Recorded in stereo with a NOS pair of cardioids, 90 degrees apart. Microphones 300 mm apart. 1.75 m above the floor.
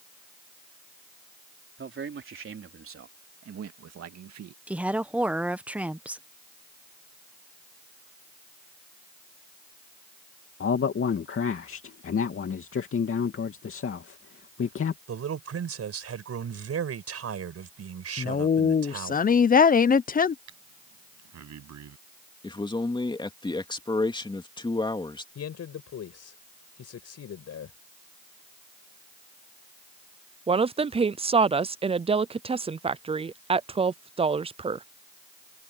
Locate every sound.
1.8 s a man speaking: 40° right; by 4.6 s 65° right
4.7 s a woman speaking: 5° right
10.6 s a man speaking: 45° left
15.1 s a man speaking: 55° right
18.2 s a woman speaking: 30° left
20.5 s breathing: 65° right
22.4 s a man speaking: 15° left
25.4 s a man speaking: 55° left
30.5 s a woman speaking: 20° right